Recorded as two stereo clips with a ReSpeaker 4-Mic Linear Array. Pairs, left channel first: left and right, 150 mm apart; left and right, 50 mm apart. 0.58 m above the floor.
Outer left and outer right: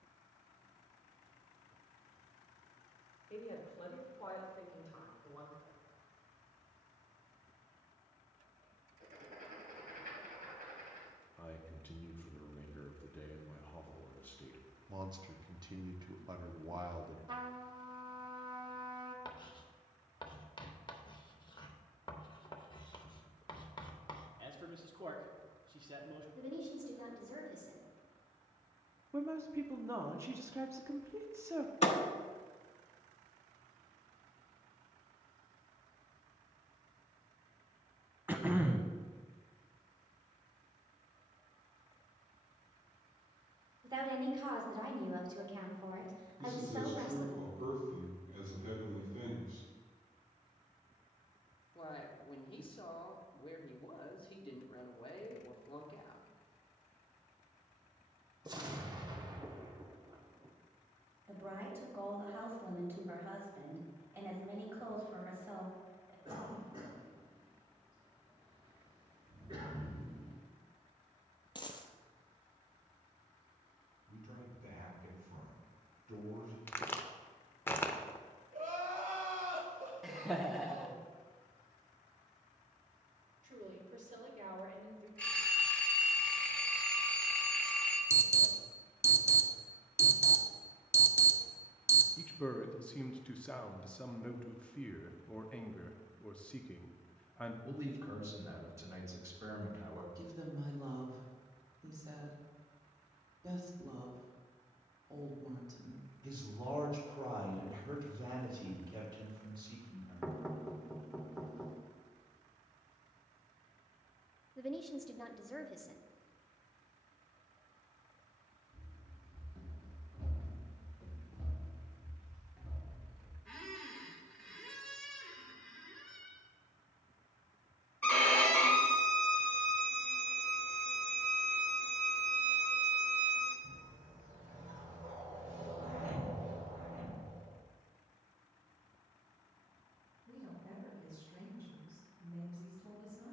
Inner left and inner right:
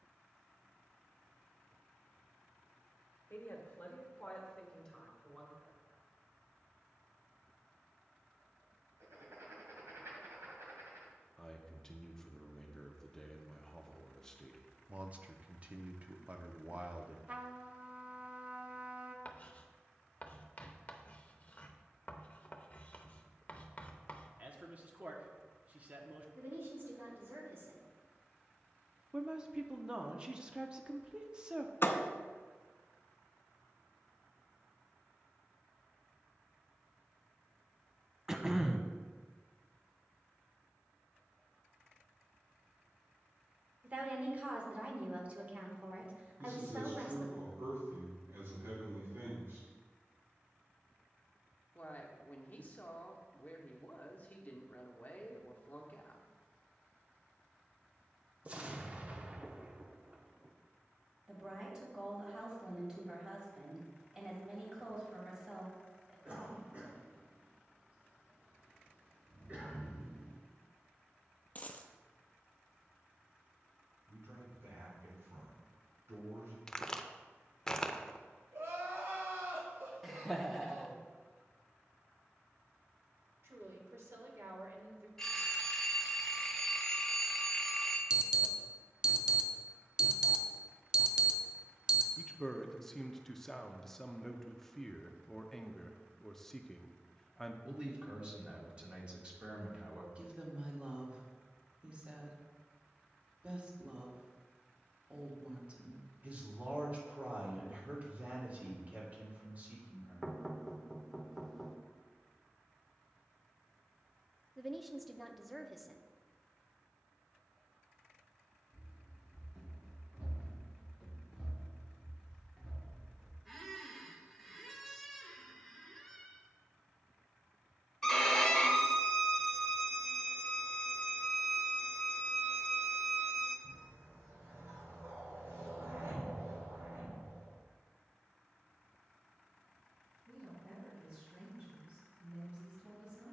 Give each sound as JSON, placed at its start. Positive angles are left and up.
{"t": 3.3, "sound": "a woman speaking", "side_deg": 55, "distance_m": 1.1}
{"t": 9.0, "sound": "writing", "side_deg": -80, "distance_m": 1.7}
{"t": 11.4, "sound": "a man speaking", "side_deg": 10, "distance_m": 0.6}
{"t": 14.9, "sound": "a man speaking", "side_deg": -30, "distance_m": 0.7}
{"t": 17.3, "sound": "a trumpet", "side_deg": -35, "distance_m": 0.7}
{"t": 19.2, "sound": "writing", "side_deg": 35, "distance_m": 0.6}
{"t": 24.4, "sound": "a man speaking", "side_deg": -35, "distance_m": 1.0}
{"t": 26.4, "sound": "a woman speaking", "side_deg": -60, "distance_m": 2.0}
{"t": 29.1, "sound": "a woman speaking", "side_deg": -20, "distance_m": 0.7}
{"t": 31.8, "sound": "a thud", "side_deg": 50, "distance_m": 0.6}
{"t": 38.3, "sound": "throat clearing", "side_deg": -15, "distance_m": 0.7}
{"t": 43.8, "sound": "a woman speaking", "side_deg": -30, "distance_m": 1.5}
{"t": 46.4, "sound": "a man speaking", "side_deg": -75, "distance_m": 3.5}
{"t": 51.8, "sound": "a woman speaking", "side_deg": 35, "distance_m": 1.0}
{"t": 58.5, "sound": "an explosion", "side_deg": -30, "distance_m": 0.8}
{"t": 61.3, "sound": "a woman speaking", "side_deg": -20, "distance_m": 3.0}
{"t": 66.2, "sound": "a cough", "side_deg": -40, "distance_m": 3.0}
{"t": 71.5, "sound": "a dropped coin", "side_deg": 35, "distance_m": 0.7}
{"t": 74.1, "sound": "a man speaking", "side_deg": -70, "distance_m": 3.5}
{"t": 76.7, "sound": "a crack", "side_deg": 15, "distance_m": 0.5}
{"t": 78.5, "sound": "crying", "side_deg": -65, "distance_m": 1.5}
{"t": 80.0, "sound": "laughter", "side_deg": 0, "distance_m": 0.7}
{"t": 83.4, "sound": "a woman speaking", "side_deg": -65, "distance_m": 1.6}
{"t": 85.2, "sound": "a phone ringing", "side_deg": 10, "distance_m": 1.0}
{"t": 88.1, "sound": "an alarm", "side_deg": -20, "distance_m": 0.6}
{"t": 92.2, "sound": "a man speaking", "side_deg": 5, "distance_m": 0.6}
{"t": 97.6, "sound": "a man speaking", "side_deg": -20, "distance_m": 1.5}
{"t": 100.2, "sound": "a woman speaking", "side_deg": -30, "distance_m": 1.7}
{"t": 106.2, "sound": "a man speaking", "side_deg": -35, "distance_m": 2.0}
{"t": 110.2, "sound": "knocking", "side_deg": 0, "distance_m": 1.0}
{"t": 114.6, "sound": "a woman speaking", "side_deg": 0, "distance_m": 0.6}
{"t": 118.7, "sound": "running footsteps", "side_deg": -50, "distance_m": 2.5}
{"t": 123.5, "sound": "a squeak", "side_deg": 5, "distance_m": 1.0}
{"t": 128.0, "sound": "a violin", "side_deg": 10, "distance_m": 1.4}
{"t": 133.6, "sound": "a whoosh", "side_deg": -65, "distance_m": 1.6}
{"t": 140.3, "sound": "a woman speaking", "side_deg": -25, "distance_m": 3.0}